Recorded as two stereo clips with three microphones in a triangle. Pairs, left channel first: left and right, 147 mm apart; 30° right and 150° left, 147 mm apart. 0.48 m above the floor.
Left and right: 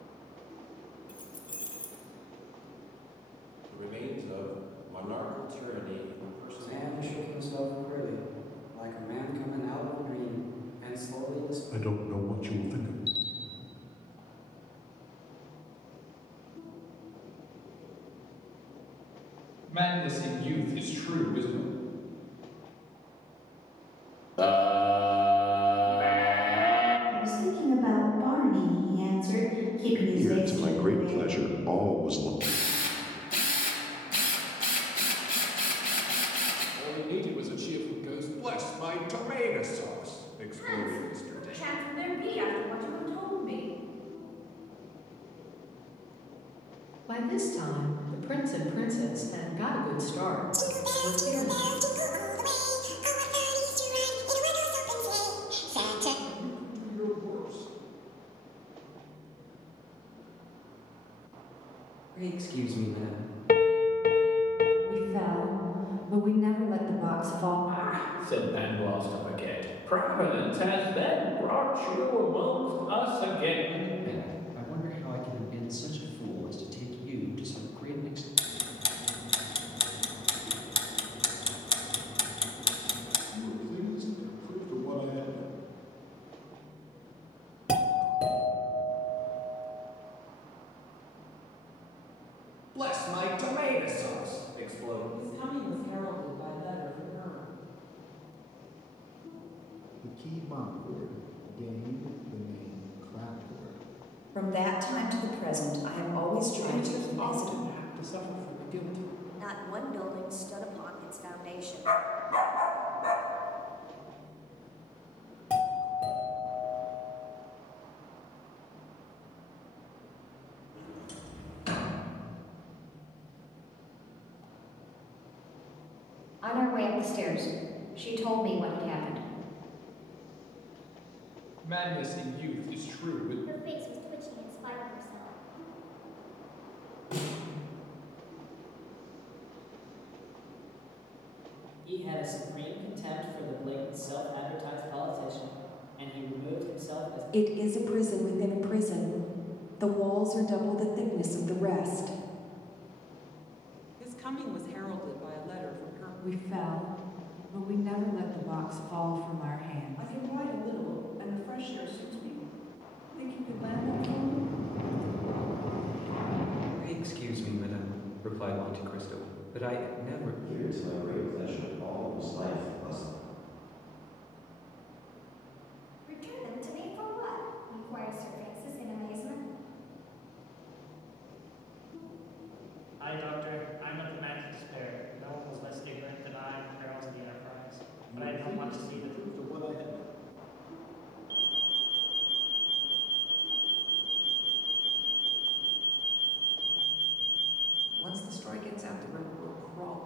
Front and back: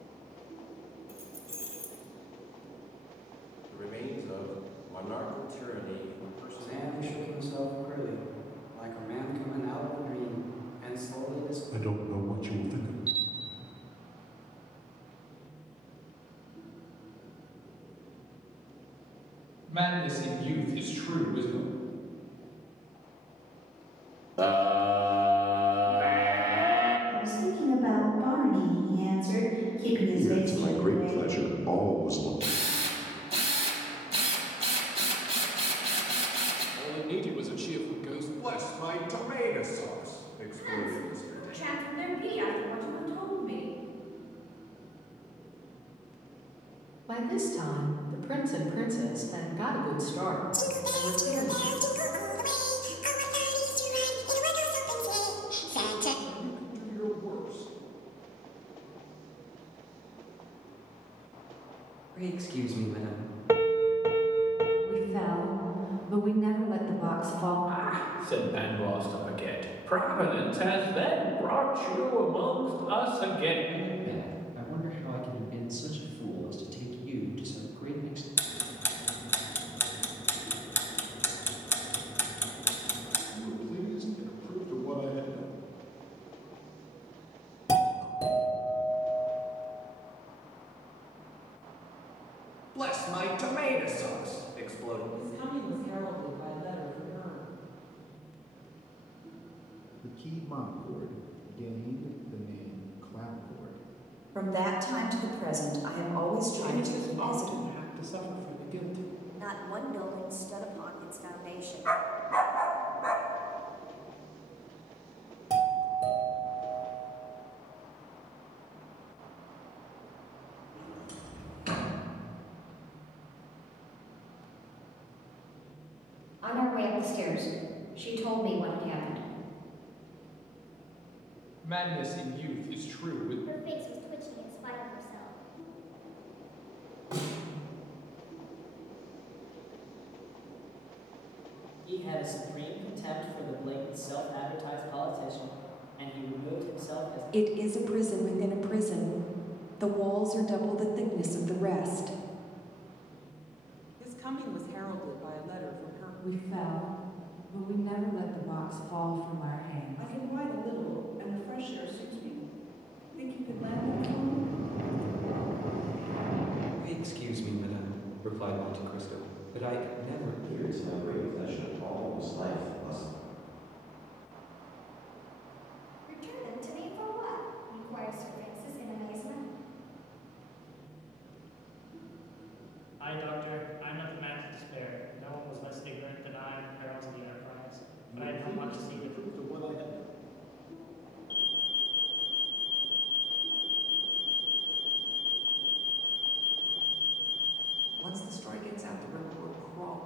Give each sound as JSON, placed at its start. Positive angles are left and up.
{"t": 1.1, "sound": "keys jangling", "azimuth_deg": 80, "distance_m": 0.8}
{"t": 3.7, "sound": "a man speaking", "azimuth_deg": -95, "distance_m": 1.0}
{"t": 6.6, "sound": "a man speaking", "azimuth_deg": 50, "distance_m": 1.8}
{"t": 11.7, "sound": "a man speaking", "azimuth_deg": 145, "distance_m": 1.1}
{"t": 13.1, "sound": "a camera shutter", "azimuth_deg": -130, "distance_m": 0.6}
{"t": 19.7, "sound": "a man speaking", "azimuth_deg": 115, "distance_m": 2.0}
{"t": 24.4, "sound": "a scream", "azimuth_deg": 110, "distance_m": 0.7}
{"t": 27.1, "sound": "a woman speaking", "azimuth_deg": 170, "distance_m": 2.0}
{"t": 30.2, "sound": "a man speaking", "azimuth_deg": -15, "distance_m": 0.7}
{"t": 32.4, "sound": "a drill", "azimuth_deg": 105, "distance_m": 1.1}
{"t": 36.8, "sound": "a man speaking", "azimuth_deg": -115, "distance_m": 0.9}
{"t": 38.4, "sound": "a man speaking", "azimuth_deg": -5, "distance_m": 1.2}
{"t": 40.6, "sound": "a woman speaking", "azimuth_deg": 175, "distance_m": 3.0}
{"t": 47.1, "sound": "a woman speaking", "azimuth_deg": 110, "distance_m": 1.6}
{"t": 50.5, "sound": "singing", "azimuth_deg": -45, "distance_m": 0.5}
{"t": 56.2, "sound": "a woman speaking", "azimuth_deg": -100, "distance_m": 1.1}
{"t": 62.1, "sound": "a man speaking", "azimuth_deg": 70, "distance_m": 0.9}
{"t": 63.5, "sound": "a piano", "azimuth_deg": 80, "distance_m": 0.5}
{"t": 64.8, "sound": "a woman speaking", "azimuth_deg": -130, "distance_m": 1.3}
{"t": 67.7, "sound": "a man speaking", "azimuth_deg": 65, "distance_m": 1.6}
{"t": 73.6, "sound": "a man speaking", "azimuth_deg": 145, "distance_m": 1.9}
{"t": 78.4, "sound": "ticking", "azimuth_deg": 40, "distance_m": 0.6}
{"t": 83.3, "sound": "a man speaking", "azimuth_deg": 50, "distance_m": 1.6}
{"t": 87.7, "sound": "a doorbell", "azimuth_deg": -15, "distance_m": 1.9}
{"t": 92.8, "sound": "a man speaking", "azimuth_deg": -115, "distance_m": 1.3}
{"t": 95.1, "sound": "a woman speaking", "azimuth_deg": 135, "distance_m": 2.5}
{"t": 100.0, "sound": "a man speaking", "azimuth_deg": 30, "distance_m": 1.0}
{"t": 104.3, "sound": "a woman speaking", "azimuth_deg": 90, "distance_m": 1.3}
{"t": 106.5, "sound": "a woman speaking", "azimuth_deg": 130, "distance_m": 1.3}
{"t": 109.4, "sound": "a woman speaking", "azimuth_deg": -165, "distance_m": 0.8}
{"t": 111.8, "sound": "a dog barking", "azimuth_deg": 45, "distance_m": 1.5}
{"t": 115.5, "sound": "a doorbell", "azimuth_deg": 160, "distance_m": 1.8}
{"t": 120.7, "sound": "a sliding door", "azimuth_deg": 140, "distance_m": 2.5}
{"t": 126.4, "sound": "a woman speaking", "azimuth_deg": 175, "distance_m": 2.0}
{"t": 131.6, "sound": "a man speaking", "azimuth_deg": 45, "distance_m": 1.3}
{"t": 133.5, "sound": "a woman speaking", "azimuth_deg": -55, "distance_m": 1.2}
{"t": 137.1, "sound": "a snare drum", "azimuth_deg": 90, "distance_m": 1.8}
{"t": 141.8, "sound": "a man speaking", "azimuth_deg": -65, "distance_m": 1.6}
{"t": 147.3, "sound": "a woman speaking", "azimuth_deg": 70, "distance_m": 1.0}
{"t": 154.0, "sound": "a woman speaking", "azimuth_deg": 175, "distance_m": 0.7}
{"t": 156.2, "sound": "a woman speaking", "azimuth_deg": -5, "distance_m": 1.2}
{"t": 160.0, "sound": "a woman speaking", "azimuth_deg": 140, "distance_m": 2.5}
{"t": 163.5, "sound": "snoring", "azimuth_deg": 135, "distance_m": 1.0}
{"t": 166.8, "sound": "a man speaking", "azimuth_deg": 165, "distance_m": 1.2}
{"t": 170.4, "sound": "a man speaking", "azimuth_deg": -170, "distance_m": 1.8}
{"t": 176.1, "sound": "a woman speaking", "azimuth_deg": 165, "distance_m": 3.0}
{"t": 183.0, "sound": "a man speaking", "azimuth_deg": -45, "distance_m": 1.2}
{"t": 188.1, "sound": "a man speaking", "azimuth_deg": 95, "distance_m": 0.9}
{"t": 191.3, "sound": "an alarm", "azimuth_deg": 125, "distance_m": 0.7}
{"t": 198.0, "sound": "a woman speaking", "azimuth_deg": 165, "distance_m": 1.2}